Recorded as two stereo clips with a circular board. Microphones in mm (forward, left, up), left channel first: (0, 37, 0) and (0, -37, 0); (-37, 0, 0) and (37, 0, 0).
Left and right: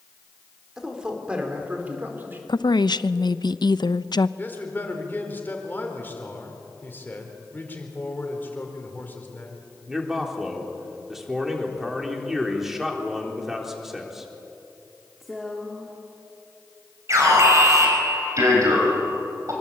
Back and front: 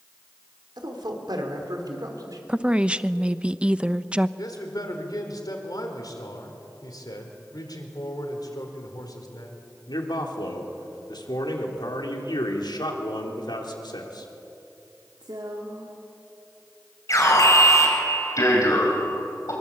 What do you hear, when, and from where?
0.8 s a man speaking: 10° right, 4 m; by 2.4 s 30° right, 4 m
2.5 s a woman speaking: 75° left, 0.7 m
4.4 s a man speaking: 155° left, 4 m
9.9 s a man speaking: 175° right, 3.5 m
15.2 s a woman speaking: 5° right, 2.5 m
17.1 s an alarm: 135° right, 5 m